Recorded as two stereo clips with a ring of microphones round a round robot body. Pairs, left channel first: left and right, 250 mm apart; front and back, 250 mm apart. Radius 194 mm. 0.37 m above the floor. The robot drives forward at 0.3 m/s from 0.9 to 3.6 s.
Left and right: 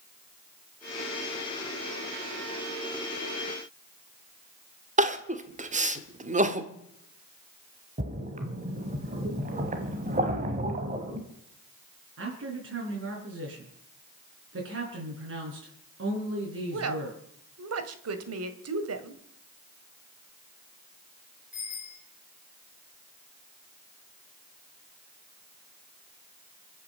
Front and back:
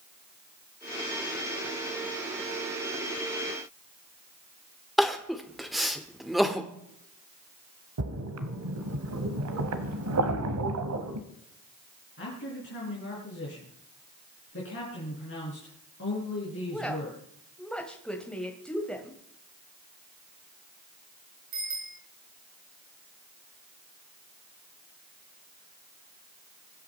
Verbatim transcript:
No. After determining our position, the captain pronounced only these well, words. Much good may it do them.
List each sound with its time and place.
5.0 s crying: 90° right, 1.4 m
8.0 s a splash: 155° right, 1.4 m
12.2 s a man speaking: 55° right, 5.5 m
16.7 s a woman speaking: 85° right, 2.0 m
21.5 s a bicycle bell: 175° right, 5.5 m